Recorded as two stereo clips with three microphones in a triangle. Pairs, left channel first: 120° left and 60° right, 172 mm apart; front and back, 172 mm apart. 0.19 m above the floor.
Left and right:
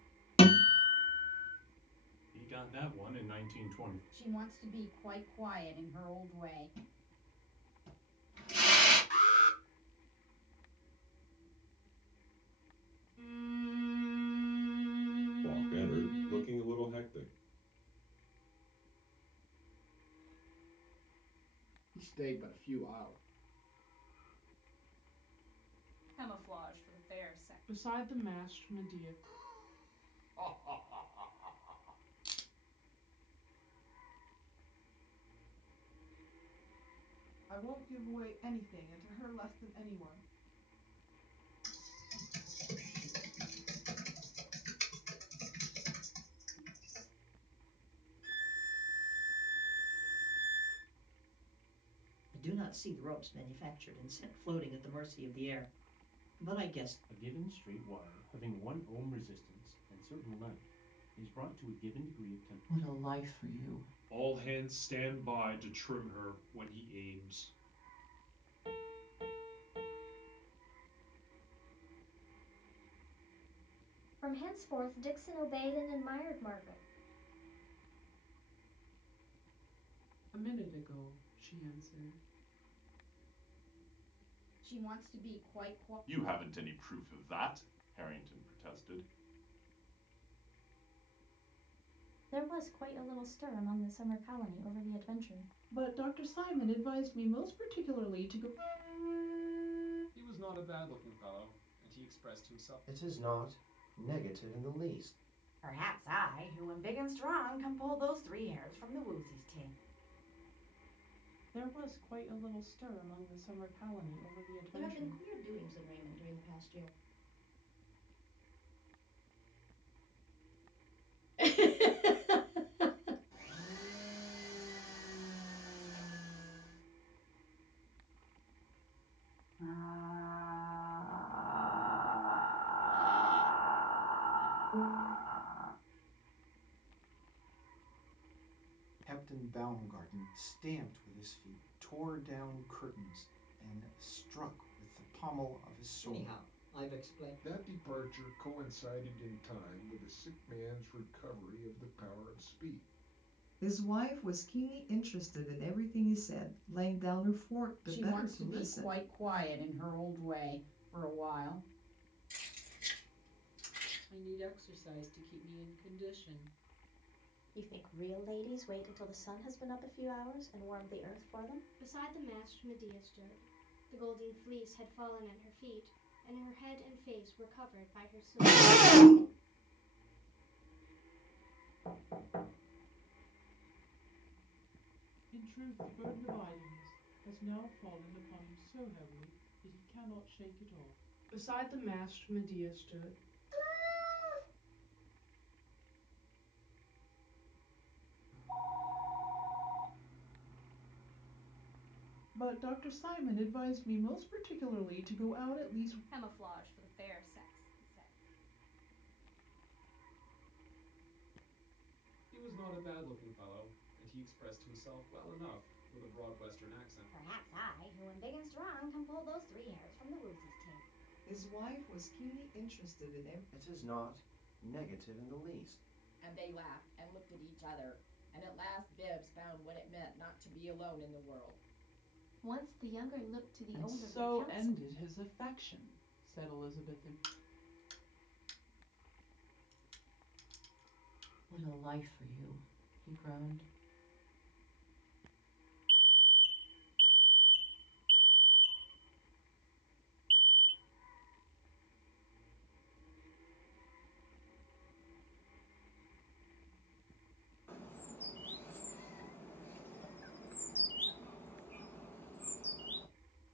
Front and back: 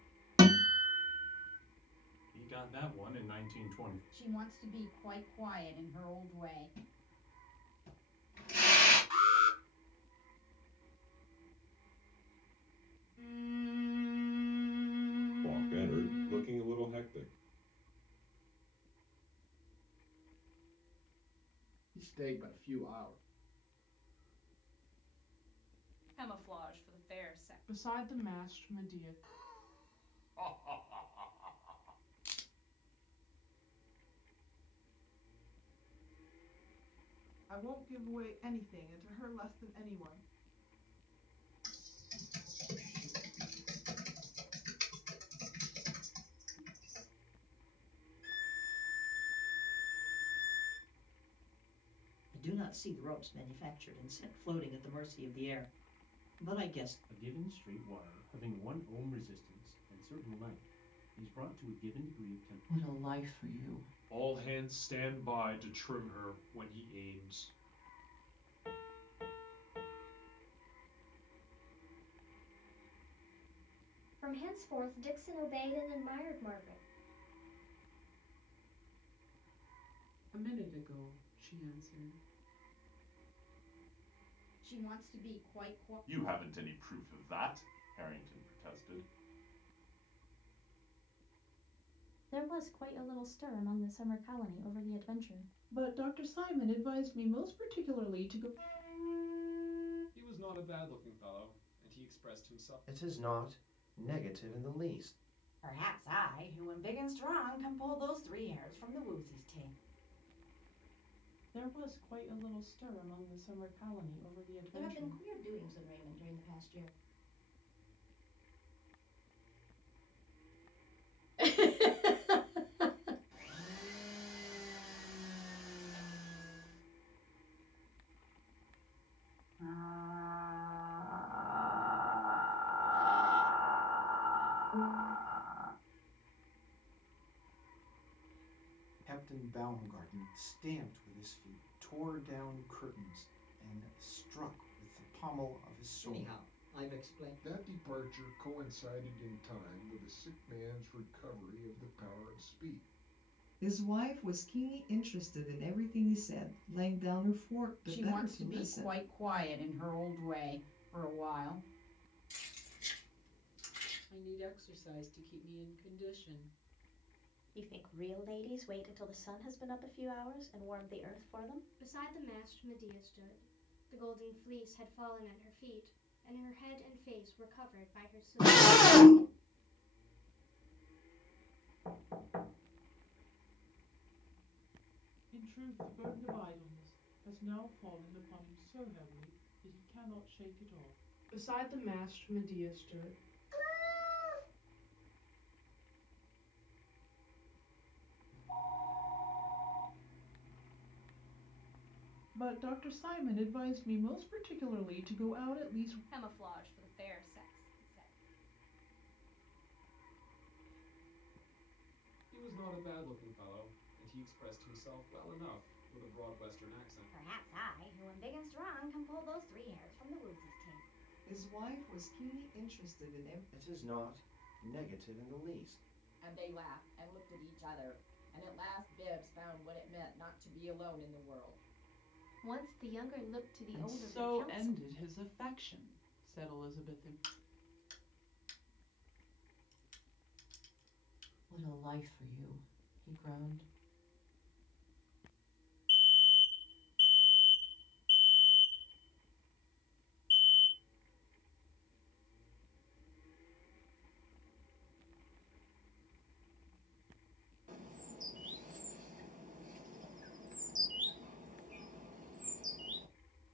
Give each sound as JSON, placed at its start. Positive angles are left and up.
{"t": 0.4, "sound": "a guitar", "azimuth_deg": 135, "distance_m": 0.6}
{"t": 2.3, "sound": "a man speaking", "azimuth_deg": -50, "distance_m": 1.8}
{"t": 4.1, "sound": "a woman speaking", "azimuth_deg": -20, "distance_m": 1.5}
{"t": 6.8, "sound": "a splash", "azimuth_deg": -20, "distance_m": 3.0}
{"t": 9.1, "sound": "an alarm", "azimuth_deg": 135, "distance_m": 3.0}
{"t": 13.2, "sound": "a violin", "azimuth_deg": -10, "distance_m": 2.5}
{"t": 15.4, "sound": "a man speaking", "azimuth_deg": 155, "distance_m": 2.0}
{"t": 21.9, "sound": "a man speaking", "azimuth_deg": 135, "distance_m": 2.0}
{"t": 26.2, "sound": "a woman speaking", "azimuth_deg": -95, "distance_m": 1.1}
{"t": 27.7, "sound": "a woman speaking", "azimuth_deg": -55, "distance_m": 1.3}
{"t": 29.2, "sound": "laughter", "azimuth_deg": -70, "distance_m": 1.1}
{"t": 32.2, "sound": "a crack", "azimuth_deg": 70, "distance_m": 0.6}
{"t": 37.5, "sound": "a woman speaking", "azimuth_deg": 95, "distance_m": 1.8}
{"t": 41.6, "sound": "typing on a keyboard", "azimuth_deg": 155, "distance_m": 2.5}
{"t": 48.2, "sound": "a violin", "azimuth_deg": -20, "distance_m": 3.0}
{"t": 52.3, "sound": "a man speaking", "azimuth_deg": -35, "distance_m": 2.5}
{"t": 57.1, "sound": "a man speaking", "azimuth_deg": 170, "distance_m": 1.7}
{"t": 62.7, "sound": "a woman speaking", "azimuth_deg": 70, "distance_m": 1.5}
{"t": 64.1, "sound": "a man speaking", "azimuth_deg": -50, "distance_m": 1.5}
{"t": 68.7, "sound": "a piano", "azimuth_deg": -70, "distance_m": 0.7}
{"t": 74.2, "sound": "a woman speaking", "azimuth_deg": 180, "distance_m": 1.5}
{"t": 80.3, "sound": "a woman speaking", "azimuth_deg": 170, "distance_m": 2.5}
{"t": 84.6, "sound": "a woman speaking", "azimuth_deg": -10, "distance_m": 2.0}
{"t": 86.1, "sound": "a man speaking", "azimuth_deg": -150, "distance_m": 1.1}
{"t": 92.3, "sound": "a woman speaking", "azimuth_deg": -25, "distance_m": 1.0}
{"t": 95.7, "sound": "a woman speaking", "azimuth_deg": 150, "distance_m": 1.6}
{"t": 98.6, "sound": "a flute", "azimuth_deg": -45, "distance_m": 2.0}
{"t": 100.2, "sound": "a man speaking", "azimuth_deg": -5, "distance_m": 1.7}
{"t": 102.9, "sound": "a man speaking", "azimuth_deg": -95, "distance_m": 1.4}
{"t": 105.6, "sound": "a woman speaking", "azimuth_deg": 10, "distance_m": 1.2}
{"t": 111.5, "sound": "a woman speaking", "azimuth_deg": 5, "distance_m": 1.7}
{"t": 114.7, "sound": "a woman speaking", "azimuth_deg": -25, "distance_m": 3.0}
{"t": 121.4, "sound": "a giggle", "azimuth_deg": 130, "distance_m": 1.2}
{"t": 123.3, "sound": "a blender", "azimuth_deg": 95, "distance_m": 1.1}
{"t": 129.6, "sound": "frying", "azimuth_deg": 130, "distance_m": 1.4}
{"t": 134.7, "sound": "a piano", "azimuth_deg": -60, "distance_m": 0.9}
{"t": 139.1, "sound": "a man speaking", "azimuth_deg": 55, "distance_m": 1.5}
{"t": 146.0, "sound": "a man speaking", "azimuth_deg": 155, "distance_m": 2.5}
{"t": 147.4, "sound": "a man speaking", "azimuth_deg": 170, "distance_m": 1.7}
{"t": 153.6, "sound": "a woman speaking", "azimuth_deg": -170, "distance_m": 1.8}
{"t": 157.9, "sound": "a woman speaking", "azimuth_deg": -95, "distance_m": 1.7}
{"t": 162.3, "sound": "keys jangling", "azimuth_deg": -35, "distance_m": 2.0}
{"t": 164.1, "sound": "a woman speaking", "azimuth_deg": -15, "distance_m": 1.8}
{"t": 167.6, "sound": "a woman speaking", "azimuth_deg": 75, "distance_m": 1.1}
{"t": 171.8, "sound": "a woman speaking", "azimuth_deg": -15, "distance_m": 2.5}
{"t": 178.4, "sound": "a scream", "azimuth_deg": -55, "distance_m": 1.6}
{"t": 181.8, "sound": "knocking", "azimuth_deg": 175, "distance_m": 2.5}
{"t": 185.3, "sound": "a woman speaking", "azimuth_deg": 135, "distance_m": 1.9}
{"t": 191.3, "sound": "a woman speaking", "azimuth_deg": -30, "distance_m": 3.0}
{"t": 193.5, "sound": "a cat meowing", "azimuth_deg": -15, "distance_m": 3.0}
{"t": 198.3, "sound": "a phone ringing", "azimuth_deg": 10, "distance_m": 1.0}
{"t": 202.3, "sound": "a woman speaking", "azimuth_deg": 120, "distance_m": 1.0}
{"t": 206.1, "sound": "a woman speaking", "azimuth_deg": -110, "distance_m": 1.0}
{"t": 212.3, "sound": "a man speaking", "azimuth_deg": -30, "distance_m": 3.5}
{"t": 217.1, "sound": "a woman speaking", "azimuth_deg": 80, "distance_m": 1.2}
{"t": 221.3, "sound": "a woman speaking", "azimuth_deg": 145, "distance_m": 1.6}
{"t": 223.5, "sound": "a man speaking", "azimuth_deg": -175, "distance_m": 1.2}
{"t": 226.2, "sound": "a woman speaking", "azimuth_deg": 130, "distance_m": 2.0}
{"t": 232.4, "sound": "a woman speaking", "azimuth_deg": -100, "distance_m": 1.1}
{"t": 233.7, "sound": "a woman speaking", "azimuth_deg": 85, "distance_m": 1.2}
{"t": 237.2, "sound": "a crack", "azimuth_deg": -15, "distance_m": 1.1}
{"t": 241.5, "sound": "a woman speaking", "azimuth_deg": 10, "distance_m": 1.5}
{"t": 245.9, "sound": "a fire alarm", "azimuth_deg": -55, "distance_m": 2.5}
{"t": 257.7, "sound": "a bird", "azimuth_deg": -165, "distance_m": 0.5}